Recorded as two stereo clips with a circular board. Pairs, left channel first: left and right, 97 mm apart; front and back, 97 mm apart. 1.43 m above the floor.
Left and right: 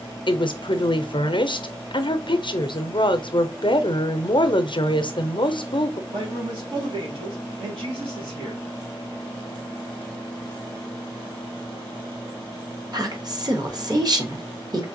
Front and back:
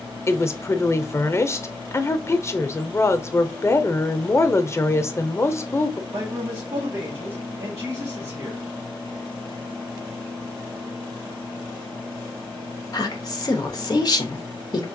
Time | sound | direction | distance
0.3 | a woman speaking | 60° left | 0.6 m
6.1 | a man speaking | 115° right | 1.9 m
12.9 | a woman speaking | 45° right | 0.9 m